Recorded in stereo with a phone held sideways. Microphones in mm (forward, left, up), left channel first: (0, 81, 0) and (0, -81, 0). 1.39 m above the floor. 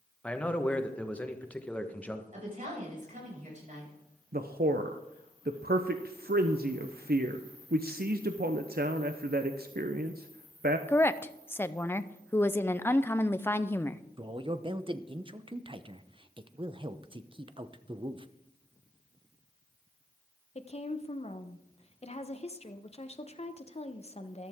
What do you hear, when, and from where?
0.2 s a man speaking: 10° left (ahead or behind), 1.3 m
2.3 s a woman speaking: 50° right (ahead or behind), 6.5 m
4.3 s a man speaking: 75° right (ahead or behind), 0.8 m
10.9 s a woman speaking: 15° left (ahead or behind), 0.6 m
14.2 s a man speaking: 35° right (ahead or behind), 0.7 m
20.6 s a woman speaking: 40° left (ahead or behind), 0.9 m